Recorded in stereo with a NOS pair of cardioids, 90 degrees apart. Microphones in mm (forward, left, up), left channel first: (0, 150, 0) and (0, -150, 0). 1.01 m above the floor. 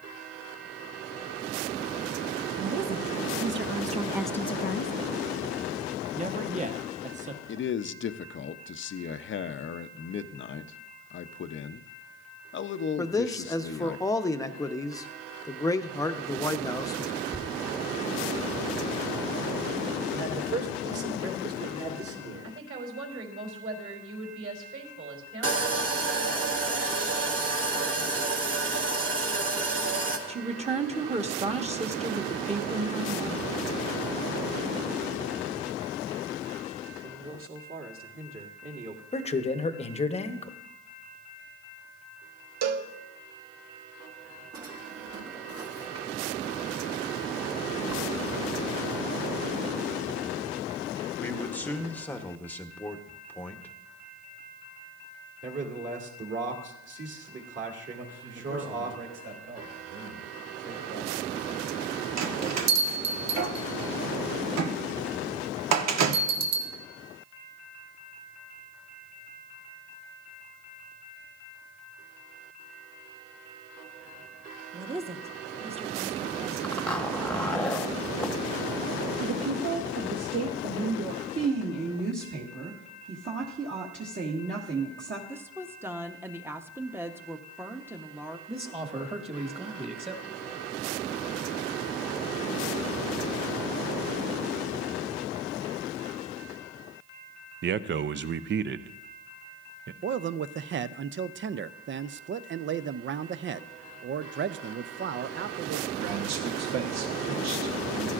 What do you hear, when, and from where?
2.6 s a woman speaking: 60° right, 1.3 m; by 4.9 s 50° left, 0.6 m
6.1 s a man speaking: 25° right, 1.1 m
7.5 s a man speaking: 40° left, 0.6 m
13.0 s a man speaking: 10° left, 0.8 m
17.3 s a thud: 20° right, 1.3 m
20.1 s a man speaking: 55° right, 4 m
22.4 s a woman speaking: 50° right, 4.5 m
25.4 s sawing: 55° right, 1.9 m
30.3 s a woman speaking: 20° right, 1.4 m
37.0 s a man speaking: 45° right, 2.5 m
39.1 s a man speaking: 20° left, 0.9 m
42.6 s a cowbell: 60° right, 1.0 m
44.5 s a drawer: 65° right, 4 m
51.2 s a man speaking: 5° left, 1.0 m
55.4 s a man speaking: 40° right, 2.5 m
58.0 s a man speaking: 70° right, 4.5 m
62.2 s a bell: 65° right, 1.1 m
74.7 s a woman speaking: 20° right, 1.2 m
76.6 s a zipper: 5° left, 1.2 m
79.2 s a woman speaking: 55° right, 1.0 m
81.3 s a woman speaking: 40° right, 1.7 m
85.3 s a woman speaking: 10° right, 0.9 m
88.5 s a man speaking: 20° right, 1.8 m
97.6 s a man speaking: 40° right, 0.6 m
100.0 s a man speaking: 45° right, 0.5 m
106.0 s a man speaking: 65° right, 1.2 m